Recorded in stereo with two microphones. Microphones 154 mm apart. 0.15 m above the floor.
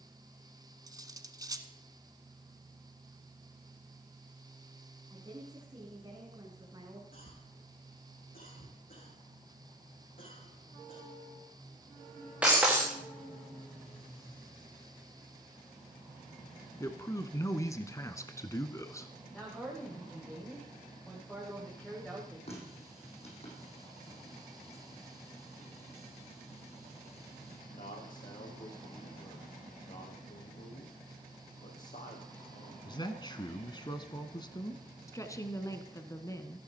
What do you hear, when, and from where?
0.9 s cutlery clinking: 25° right (ahead or behind), 0.9 m
5.1 s a woman speaking: 25° right (ahead or behind), 8 m
7.1 s a cough: 70° left (ahead or behind), 9 m
12.4 s breaking glass: 10° right (ahead or behind), 4.5 m
16.8 s a man speaking: 20° left (ahead or behind), 1.2 m
19.3 s a man speaking: 10° left (ahead or behind), 9 m
22.5 s a running tap: 45° left (ahead or behind), 5 m
27.7 s a man speaking: 65° left (ahead or behind), 5 m
32.9 s a man speaking: 30° left (ahead or behind), 1.2 m
35.1 s a woman speaking: 20° left (ahead or behind), 1.4 m